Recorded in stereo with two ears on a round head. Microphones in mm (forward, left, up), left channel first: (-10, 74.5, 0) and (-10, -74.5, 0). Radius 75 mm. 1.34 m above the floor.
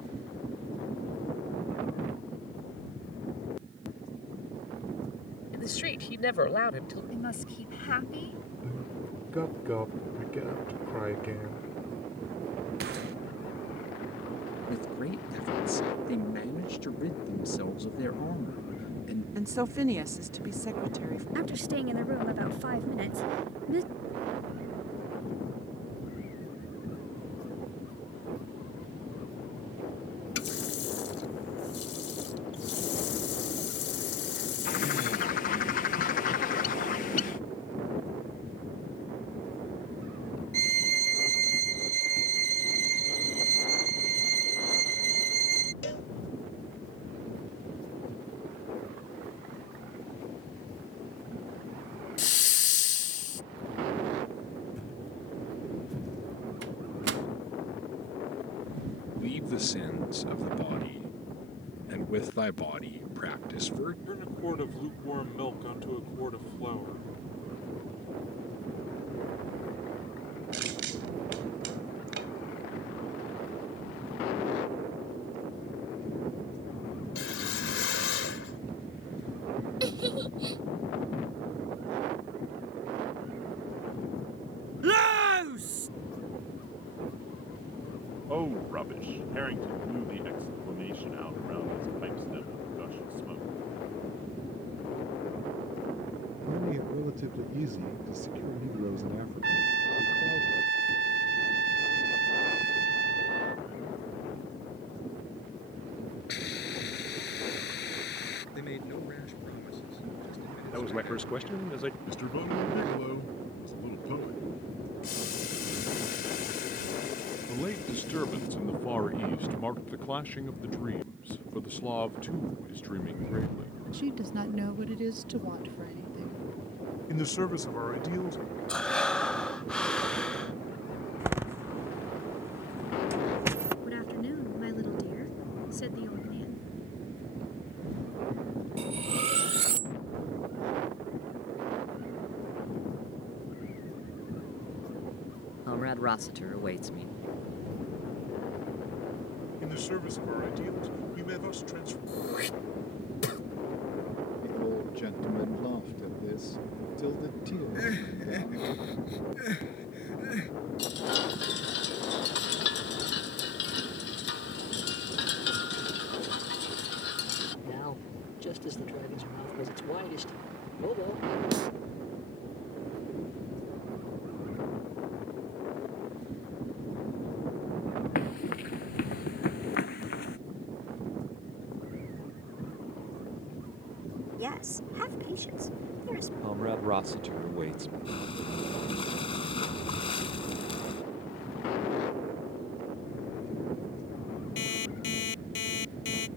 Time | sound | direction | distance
5.5 | a woman speaking | 55° left (ahead or behind) | ?
7.1 | a woman speaking | 55° left (ahead or behind) | ?
8.6 | a man speaking | 10° right (ahead or behind) | ?
12.8 | a gunshot | 60° right (ahead or behind) | ?
14.7 | a man speaking | 60° left (ahead or behind) | ?
19.4 | a woman speaking | 20° right (ahead or behind) | ?
21.4 | a woman speaking | 70° right (ahead or behind) | ?
30.4 | a running tap | 70° left (ahead or behind) | ?
34.6 | a bird | 50° left (ahead or behind) | ?
40.5 | a violin | 45° right (ahead or behind) | ?
45.8 | a cowbell | 80° left | ?
52.2 | a hiss | 45° left (ahead or behind) | ?
54.8 | a thud | centre (ahead or behind) | ?
56.6 | a microwave | 80° right | ?
59.1 | a man speaking | 65° left (ahead or behind) | ?
64.1 | a man speaking | 35° left (ahead or behind) | ?
70.5 | crushing | 75° right (ahead or behind) | ?
77.2 | a whoosh | 75° left (ahead or behind) | ?
79.8 | a giggle | 25° right (ahead or behind) | ?
84.8 | a shout | 70° right (ahead or behind) | ?
88.3 | a man speaking | 10° right (ahead or behind) | ?
96.5 | a man speaking | 45° right (ahead or behind) | ?
99.4 | a trumpet | 60° right (ahead or behind) | ?
106.3 | a hiss | 70° left (ahead or behind) | ?
108.5 | a man speaking | 75° left (ahead or behind) | ?
110.7 | a man speaking | 5° left (ahead or behind) | ?
112.0 | a man speaking | 80° left | ?
115.0 | boiling | 55° left (ahead or behind) | ?
117.5 | a man speaking | 10° left (ahead or behind) | ?
123.9 | a woman speaking | 55° right (ahead or behind) | ?
127.1 | a man speaking | 20° left (ahead or behind) | ?
128.7 | breathing | 5° left (ahead or behind) | ?
131.2 | a door slam | 15° right (ahead or behind) | ?
133.8 | a woman speaking | 60° left (ahead or behind) | ?
138.8 | cutlery clinking | 40° right (ahead or behind) | ?
145.7 | a man speaking | 65° left (ahead or behind) | ?
149.6 | a man speaking | 75° left (ahead or behind) | ?
152.1 | throat clearing | 80° left | ?
154.4 | a man speaking | 60° left (ahead or behind) | ?
157.8 | crying | 60° left (ahead or behind) | ?
160.8 | a chime | 80° left | ?
167.7 | a man speaking | 40° left (ahead or behind) | ?
171.5 | a snare drum | 25° right (ahead or behind) | ?
178.2 | running footsteps | 55° left (ahead or behind) | ?
184.4 | a woman speaking | 15° right (ahead or behind) | ?
186.4 | a man speaking | 35° right (ahead or behind) | ?
188.1 | breathing | 35° left (ahead or behind) | ?
194.6 | an alarm clock | 80° left | ?